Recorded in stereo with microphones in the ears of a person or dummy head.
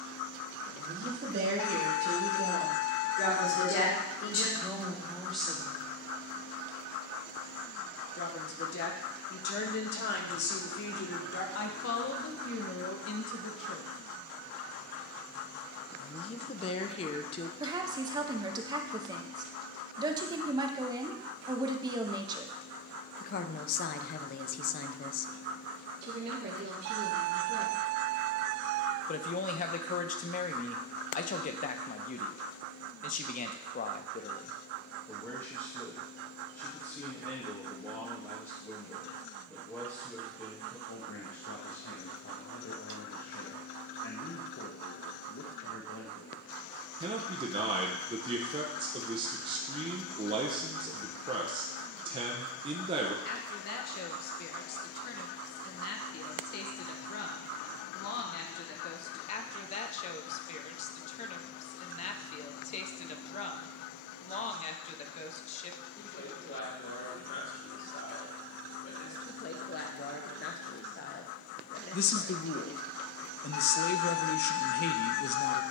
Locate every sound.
0.7 s a woman speaking: 60° right (ahead or behind), 1.6 m
3.2 s a woman speaking: 60° left (ahead or behind), 4 m
4.5 s a woman speaking: centre (ahead or behind), 1.7 m
8.1 s a woman speaking: 50° left (ahead or behind), 1.2 m
11.6 s a woman speaking: 70° left (ahead or behind), 0.7 m
15.9 s a woman speaking: 35° left (ahead or behind), 0.6 m
17.6 s a woman speaking: 20° right (ahead or behind), 0.7 m
23.2 s a woman speaking: 55° left (ahead or behind), 0.6 m
26.0 s a woman speaking: 60° right (ahead or behind), 2 m
29.1 s a man speaking: 40° left (ahead or behind), 0.6 m
35.1 s a man speaking: 15° left (ahead or behind), 1.7 m
40.9 s a man speaking: 70° left (ahead or behind), 0.9 m
47.0 s a man speaking: 25° right (ahead or behind), 0.7 m
53.2 s a woman speaking: 55° left (ahead or behind), 0.8 m
59.3 s a woman speaking: 40° left (ahead or behind), 0.8 m
66.0 s a woman speaking: 75° left (ahead or behind), 3.5 m
69.3 s a woman speaking: 50° left (ahead or behind), 0.5 m
71.9 s a man speaking: 50° left (ahead or behind), 0.5 m